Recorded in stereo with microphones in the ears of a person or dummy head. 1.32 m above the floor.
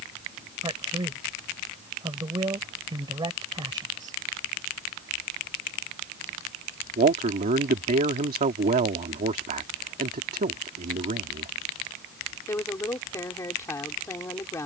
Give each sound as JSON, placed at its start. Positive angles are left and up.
{"t": 0.6, "sound": "a man speaking", "side_deg": -20}
{"t": 7.0, "sound": "a man speaking", "side_deg": -35}
{"t": 12.5, "sound": "a woman speaking", "side_deg": 15}